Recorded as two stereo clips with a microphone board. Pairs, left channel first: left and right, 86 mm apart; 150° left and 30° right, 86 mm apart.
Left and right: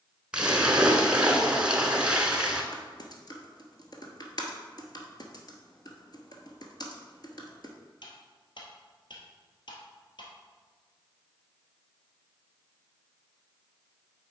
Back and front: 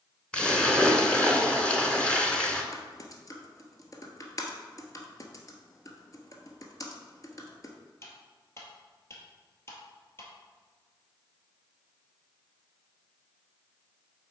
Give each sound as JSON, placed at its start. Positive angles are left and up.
{"t": 0.3, "sound": "a splash", "azimuth_deg": -150, "distance_m": 1.1}
{"t": 2.7, "sound": "typing on a keyboard", "azimuth_deg": 110, "distance_m": 1.1}
{"t": 8.0, "sound": "cutlery clinking", "azimuth_deg": 95, "distance_m": 1.8}